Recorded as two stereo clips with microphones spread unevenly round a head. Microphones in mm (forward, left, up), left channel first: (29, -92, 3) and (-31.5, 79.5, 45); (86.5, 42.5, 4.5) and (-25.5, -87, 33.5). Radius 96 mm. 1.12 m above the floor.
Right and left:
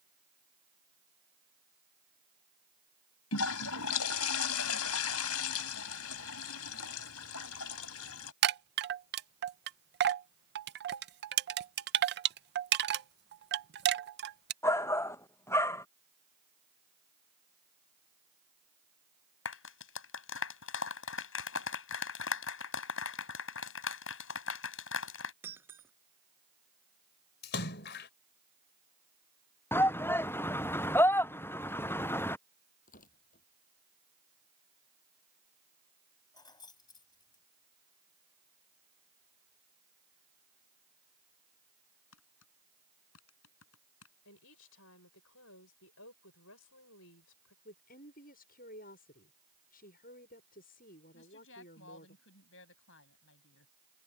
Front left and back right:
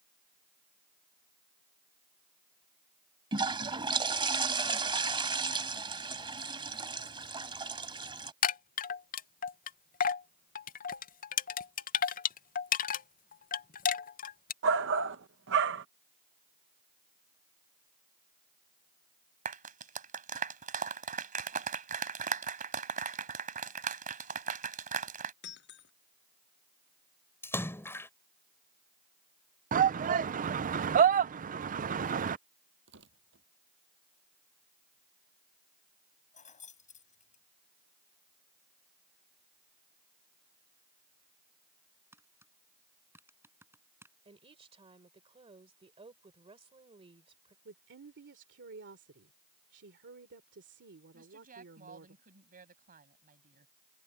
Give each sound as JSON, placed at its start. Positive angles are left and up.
{"t": 3.3, "sound": "a toilet flushing", "azimuth_deg": -70}
{"t": 8.4, "sound": "a chime", "azimuth_deg": 75}
{"t": 14.6, "sound": "a shout", "azimuth_deg": -140}
{"t": 19.4, "sound": "a clap", "azimuth_deg": -90}
{"t": 25.4, "sound": "breaking glass", "azimuth_deg": 30}
{"t": 27.4, "sound": "a splash", "azimuth_deg": -30}
{"t": 29.7, "sound": "a shout", "azimuth_deg": -120}
{"t": 32.9, "sound": "tearing paper", "azimuth_deg": -120}
{"t": 36.3, "sound": "keys jangling", "azimuth_deg": 0}
{"t": 42.1, "sound": "tapping", "azimuth_deg": -55}
{"t": 44.2, "sound": "a woman speaking", "azimuth_deg": -75}
{"t": 47.6, "sound": "a woman speaking", "azimuth_deg": -115}
{"t": 51.1, "sound": "a woman speaking", "azimuth_deg": -90}